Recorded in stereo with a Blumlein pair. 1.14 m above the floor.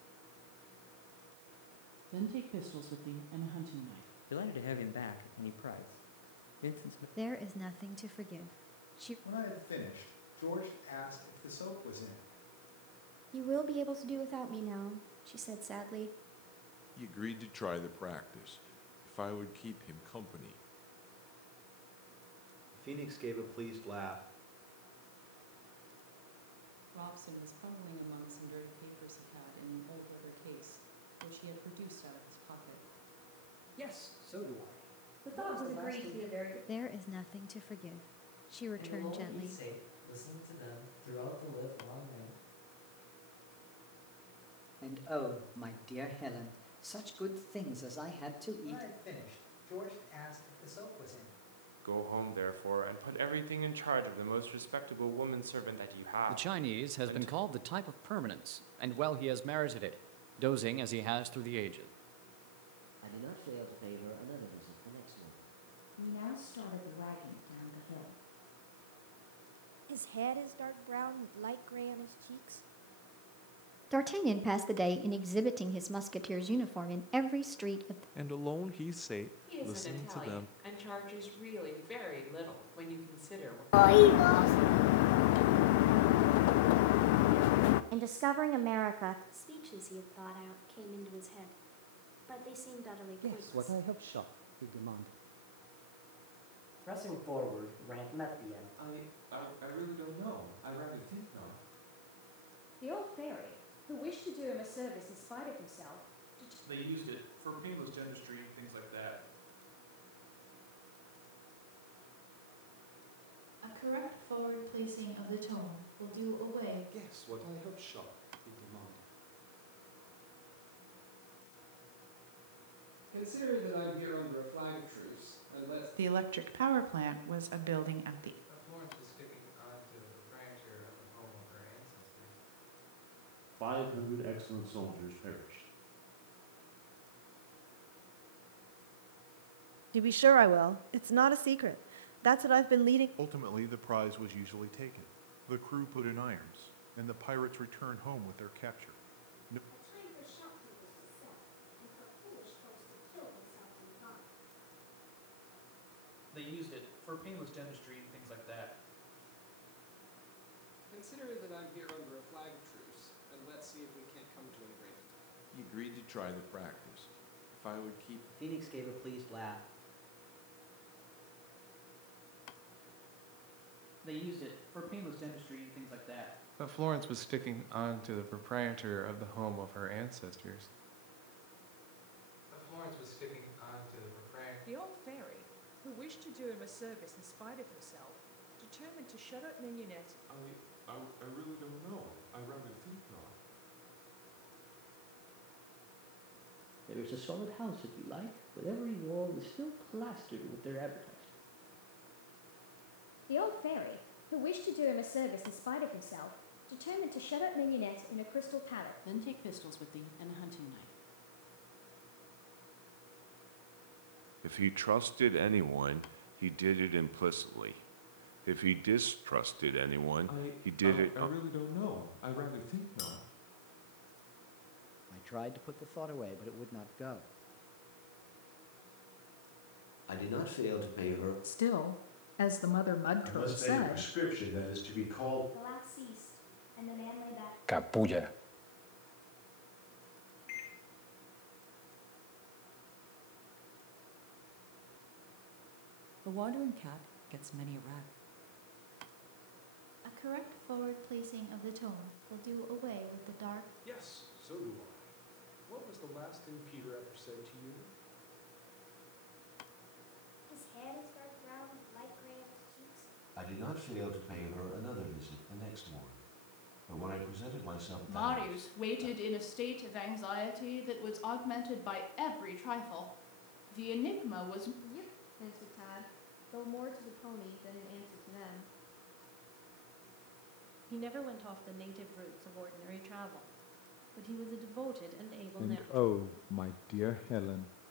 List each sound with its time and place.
2.1 s a woman speaking: 50° right, 1.5 m
4.3 s a man speaking: 65° left, 1.0 m
7.2 s a woman speaking: straight ahead, 1.3 m
9.2 s a man speaking: 65° left, 2.5 m
13.3 s a woman speaking: 25° right, 2 m
17.0 s a man speaking: 15° left, 1.1 m
22.7 s a man speaking: 20° right, 3 m
26.9 s a woman speaking: 65° right, 2 m
33.8 s a man speaking: 5° right, 10 m
35.2 s a woman speaking: 15° right, 3.5 m
36.7 s a woman speaking: 20° left, 1.0 m
38.8 s a man speaking: 55° left, 7.5 m
44.8 s a man speaking: straight ahead, 3 m
48.6 s a man speaking: 30° left, 5.5 m
51.9 s a man speaking: 70° right, 1.0 m
56.3 s a man speaking: 45° right, 0.8 m
63.0 s a man speaking: 65° right, 1.4 m
66.0 s a woman speaking: 65° left, 1.7 m
69.9 s a woman speaking: 65° right, 0.7 m
73.9 s a woman speaking: 5° right, 1.4 m
78.2 s a man speaking: 10° left, 0.7 m
79.5 s a woman speaking: 15° left, 4 m
83.7 s a toilet flushing: 50° left, 0.6 m
87.9 s a woman speaking: 40° right, 0.9 m
89.3 s a woman speaking: 5° right, 3 m
93.2 s a man speaking: 65° right, 0.5 m
96.9 s a man speaking: 10° left, 9 m
98.8 s a man speaking: 60° right, 3 m
102.8 s a man speaking: 15° left, 2 m
106.7 s a man speaking: 70° right, 2.5 m
113.6 s a woman speaking: 70° right, 3.5 m
116.9 s a man speaking: 40° right, 3 m
123.1 s a man speaking: 70° right, 2.5 m
126.0 s a woman speaking: 65° right, 1.5 m
128.5 s a man speaking: 40° left, 7 m
133.6 s a man speaking: 45° right, 2.5 m
139.9 s a woman speaking: 65° right, 0.5 m
143.2 s a man speaking: 60° right, 0.7 m
149.7 s a woman speaking: 60° left, 7.5 m
156.3 s a man speaking: straight ahead, 7 m
160.9 s a man speaking: 5° left, 3.5 m
165.5 s a man speaking: 35° left, 1.6 m
168.3 s a man speaking: 5° right, 4 m
174.0 s a man speaking: 10° right, 2.5 m
176.6 s a man speaking: 35° right, 1.1 m
182.5 s a man speaking: 35° left, 8.5 m
184.7 s a man speaking: 15° right, 2.5 m
190.3 s a man speaking: 30° right, 3.5 m
196.9 s a man speaking: 10° right, 1.9 m
203.3 s a man speaking: 65° left, 0.9 m
209.1 s a woman speaking: 55° left, 1.5 m
214.4 s a man speaking: 65° right, 0.6 m
220.3 s a man speaking: 55° left, 1.6 m
223.0 s a clink: 35° left, 2 m
225.1 s a man speaking: 15° left, 0.9 m
230.1 s a man speaking: 60° left, 2 m
231.4 s a woman speaking: 60° left, 0.9 m
233.2 s a man speaking: 45° left, 8.5 m
235.5 s a woman speaking: 55° left, 3 m
237.7 s a man speaking: straight ahead, 0.9 m
240.5 s a microwave: 45° left, 2.0 m
246.2 s a woman speaking: 45° right, 1.3 m
250.0 s a woman speaking: 60° right, 1.8 m
253.8 s a man speaking: 15° left, 4 m
260.5 s a woman speaking: 35° left, 4.5 m
263.4 s a man speaking: 5° left, 9.5 m
268.1 s a woman speaking: 35° left, 2.5 m
274.8 s a woman speaking: 40° left, 1.8 m
280.9 s a woman speaking: 20° right, 2.5 m
285.6 s a man speaking: 40° left, 0.7 m